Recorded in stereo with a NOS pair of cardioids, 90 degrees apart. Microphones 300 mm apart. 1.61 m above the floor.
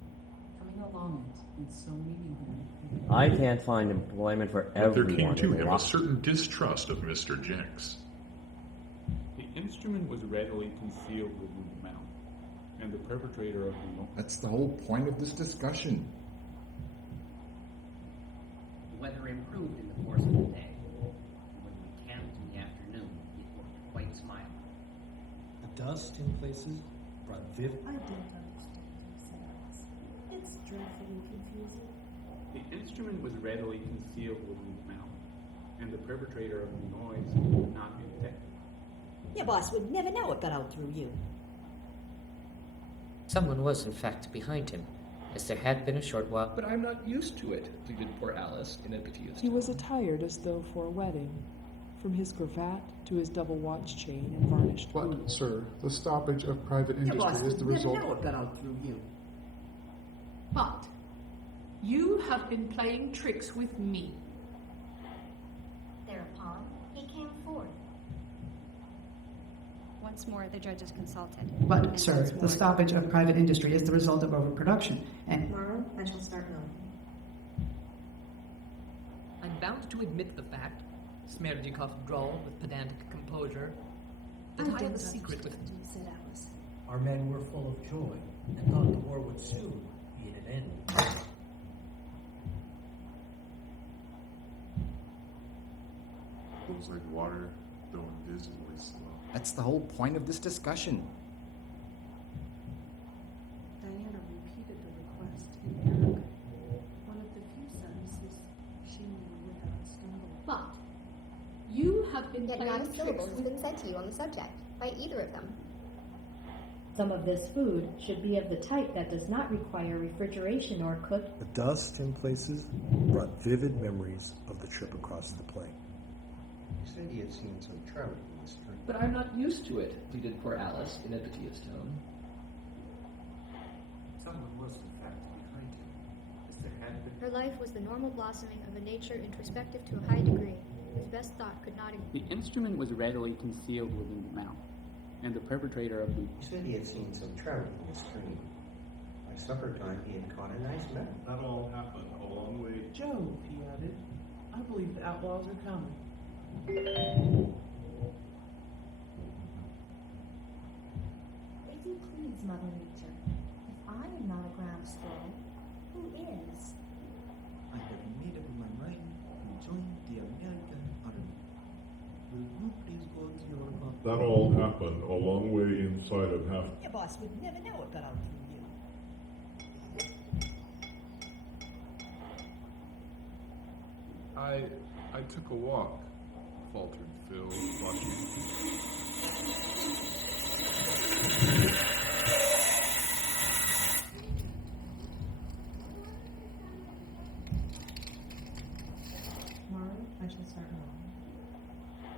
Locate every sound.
0.6 s a woman speaking: 50° right, 2 m
3.1 s a man speaking: 10° left, 0.5 m
4.8 s a man speaking: 55° right, 1.1 m
9.4 s a man speaking: 20° left, 0.9 m
14.2 s a man speaking: 35° right, 1.0 m
18.9 s a man speaking: 50° right, 2.5 m
25.6 s a man speaking: 35° right, 1.7 m
27.9 s a woman speaking: 25° right, 2.5 m
32.5 s a man speaking: 45° right, 2.5 m
39.4 s a woman speaking: 20° left, 0.8 m
43.3 s a man speaking: straight ahead, 1.2 m
46.6 s a man speaking: 35° right, 1.1 m
49.4 s a woman speaking: 20° left, 0.5 m
54.9 s a man speaking: 15° right, 1.2 m
57.0 s a woman speaking: 50° right, 2 m
60.5 s a woman speaking: 60° right, 1.4 m
66.1 s a woman speaking: 60° right, 3.5 m
70.0 s a woman speaking: 60° right, 0.7 m
71.7 s a man speaking: 65° right, 1.4 m
75.5 s a woman speaking: 65° right, 3 m
79.4 s a man speaking: 60° right, 1.0 m
84.6 s a woman speaking: 50° right, 1.8 m
86.9 s a man speaking: 40° right, 3 m
90.9 s a door slam: 10° right, 1.5 m
96.7 s a man speaking: 55° right, 1.3 m
99.3 s a man speaking: 70° left, 0.6 m
103.8 s a woman speaking: 60° right, 2 m
110.5 s a woman speaking: 15° right, 1.2 m
112.5 s a woman speaking: 15° left, 1.0 m
117.0 s a woman speaking: 15° right, 1.0 m
121.4 s a man speaking: 10° right, 0.8 m
126.8 s a man speaking: 35° right, 2.5 m
128.9 s a man speaking: 60° right, 1.8 m
134.2 s a man speaking: 60° right, 3 m
137.2 s a woman speaking: 40° left, 0.8 m
142.1 s a man speaking: 15° left, 0.6 m
146.4 s a man speaking: 65° right, 3 m
151.2 s a man speaking: 65° right, 4 m
152.9 s a woman speaking: 45° right, 2.5 m
156.7 s a ringtone: 30° right, 3.5 m
161.7 s a woman speaking: 10° right, 1.4 m
167.7 s a man speaking: 60° right, 1.6 m
174.0 s a man speaking: 30° right, 1.8 m
176.8 s a woman speaking: 25° left, 1.0 m
179.6 s a clink: 25° right, 1.4 m
184.4 s a man speaking: 60° right, 1.0 m
187.5 s sawing: 20° right, 1.6 m
194.1 s a child speaking: 30° right, 1.3 m
199.7 s a woman speaking: 20° right, 2.5 m